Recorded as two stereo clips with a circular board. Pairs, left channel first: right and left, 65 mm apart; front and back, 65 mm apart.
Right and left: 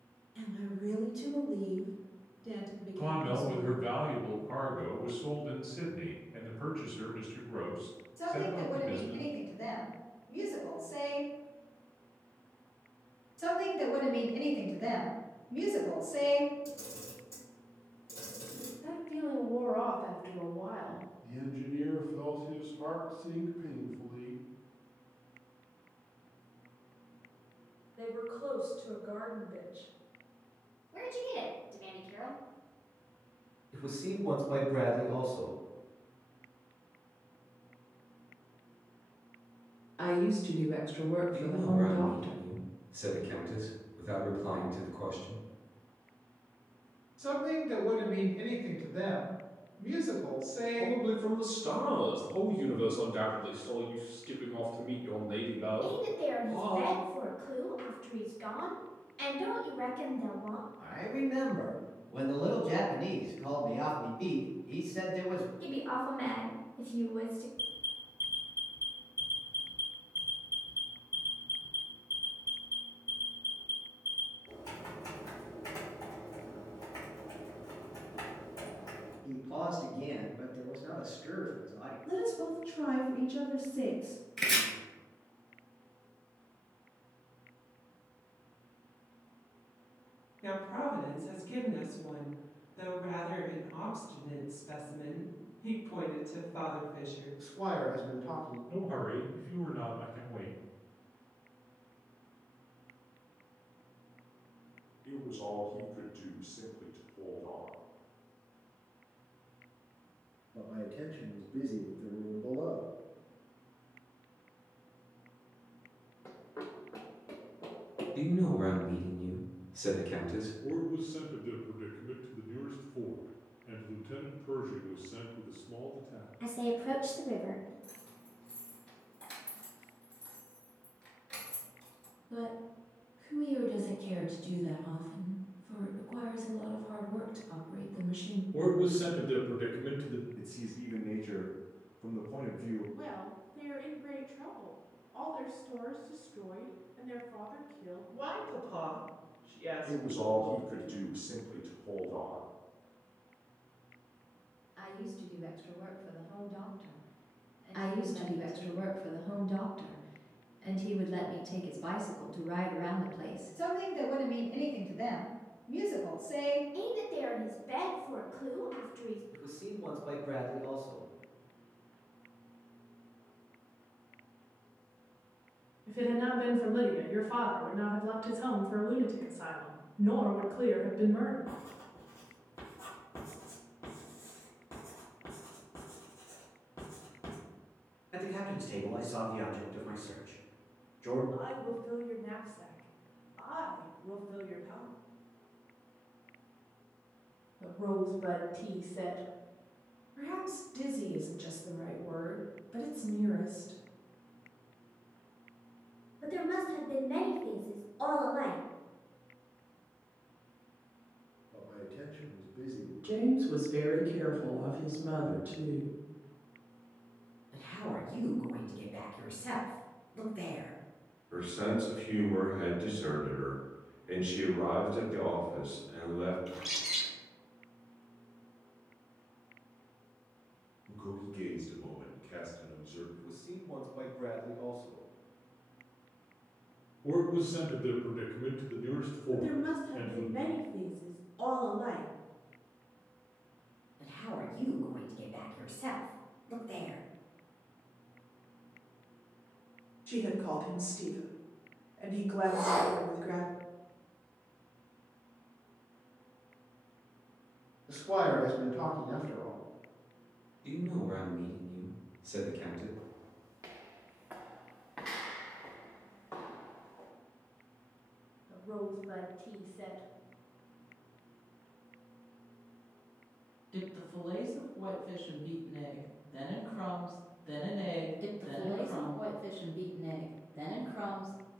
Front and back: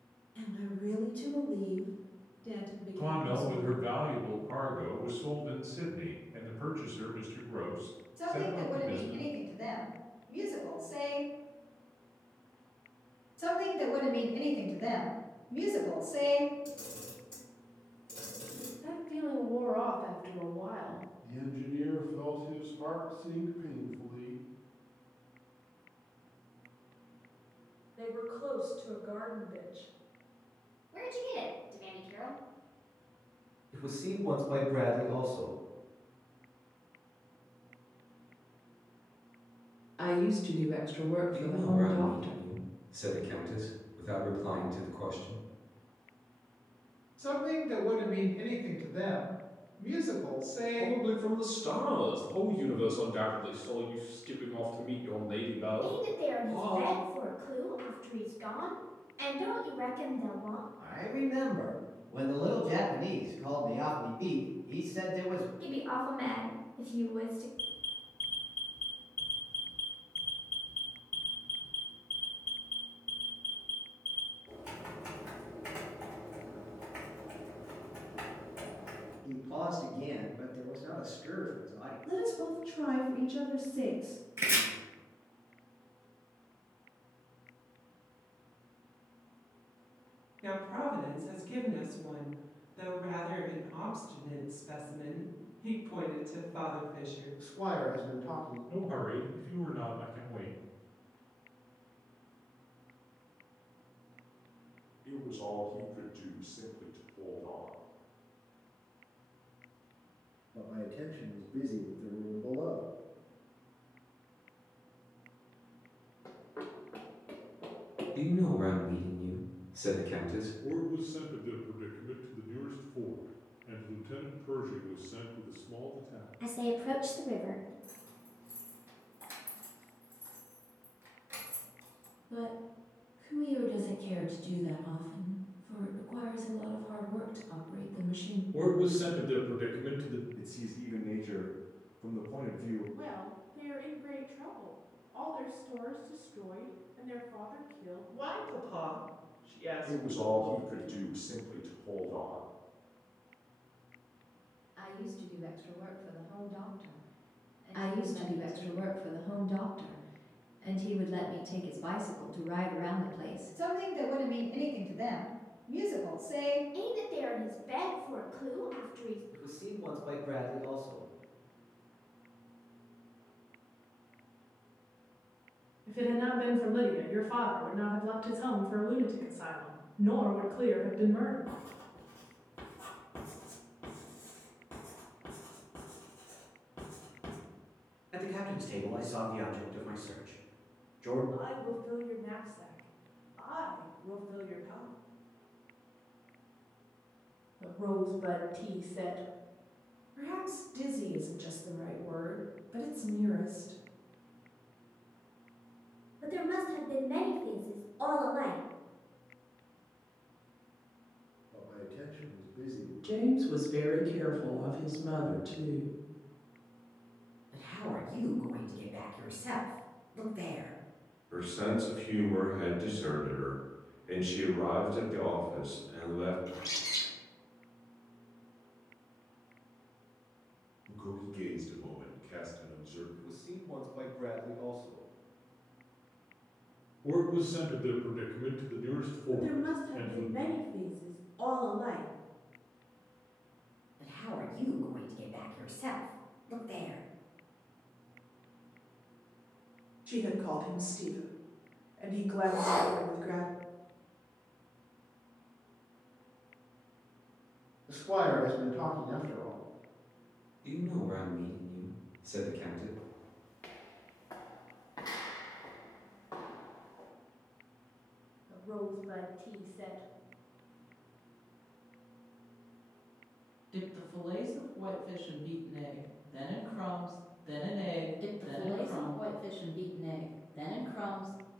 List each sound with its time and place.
0.3 s a woman speaking: 15° left, 1.2 m
3.0 s a man speaking: 175° right, 1.6 m
8.2 s a woman speaking: 110° right, 1.6 m
13.4 s a woman speaking: 10° right, 1.5 m
16.6 s a camera shutter: 80° right, 1.9 m
18.8 s a woman speaking: 70° right, 1.9 m
21.2 s a man speaking: 15° right, 1.4 m
28.0 s a woman speaking: 120° left, 1.4 m
30.9 s a woman speaking: 115° right, 1.9 m
33.7 s a man speaking: 130° right, 2.0 m
40.0 s a woman speaking: 85° right, 1.9 m
41.3 s a man speaking: 85° left, 1.9 m
47.2 s a woman speaking: 35° left, 1.6 m
50.8 s a man speaking: 70° left, 1.7 m
55.8 s a woman speaking: 170° right, 1.6 m
60.8 s a man speaking: 170° right, 1.6 m
65.6 s a woman speaking: 125° right, 1.2 m
67.6 s an alarm: 75° left, 1.5 m
74.5 s typing on a keyboard: 105° right, 1.6 m
79.2 s a man speaking: 130° left, 1.1 m
82.0 s a woman speaking: 80° right, 1.6 m
84.4 s chopping: 175° right, 0.8 m
90.4 s a woman speaking: 70° right, 1.8 m
97.4 s a man speaking: 10° left, 1.4 m
98.7 s a man speaking: 70° right, 1.6 m
105.0 s a man speaking: 80° right, 1.9 m
110.5 s a man speaking: 140° left, 1.5 m
116.2 s running footsteps: 40° right, 0.6 m; by 118.0 s 80° right, 1.7 m
118.2 s a man speaking: 35° right, 1.2 m
120.6 s a man speaking: 35° right, 1.5 m
126.4 s a woman speaking: 125° right, 1.1 m
127.8 s keys jangling: 160° right, 1.1 m
132.3 s a woman speaking: 25° left, 1.6 m
138.5 s a man speaking: 120° right, 1.3 m
140.3 s a man speaking: 25° right, 1.5 m
142.9 s a woman speaking: 155° right, 1.1 m
148.1 s a woman speaking: 90° left, 1.6 m
149.8 s a man speaking: 55° left, 1.9 m
154.8 s a woman speaking: 25° right, 1.1 m
157.7 s a woman speaking: 15° right, 1.4 m
163.6 s a woman speaking: 155° right, 1.9 m
166.7 s a woman speaking: 85° right, 2.0 m
169.3 s a man speaking: 140° right, 1.8 m
175.9 s a woman speaking: 125° left, 1.3 m
181.5 s writing: 55° right, 1.3 m
188.1 s a man speaking: 105° right, 2.0 m
191.3 s a woman speaking: 55° right, 1.2 m
197.6 s a woman speaking: 115° right, 1.9 m
200.2 s a woman speaking: 150° right, 1.3 m
206.2 s a woman speaking: 155° right, 1.6 m
211.5 s a man speaking: 40° right, 1.2 m
213.0 s a woman speaking: 95° left, 1.3 m
217.5 s a woman speaking: 140° right, 1.4 m
221.3 s a man speaking: 95° left, 1.4 m
226.5 s a bird: 5° left, 0.8 m
230.9 s a man speaking: 75° right, 1.3 m
233.1 s a man speaking: 90° right, 1.4 m
237.0 s a man speaking: 65° right, 1.4 m
239.3 s a woman speaking: 35° right, 1.4 m
244.0 s a woman speaking: 60° right, 2.0 m
250.1 s a woman speaking: 125° right, 1.4 m
252.4 s a whoosh: 175° left, 1.3 m
257.9 s a man speaking: 145° left, 1.6 m
260.6 s a man speaking: 155° left, 1.4 m
263.0 s footsteps: 80° left, 1.0 m; by 267.1 s 45° right, 1.7 m
268.5 s a woman speaking: 140° right, 1.3 m
273.7 s a woman speaking: 90° right, 1.5 m
278.2 s a woman speaking: 70° left, 1.5 m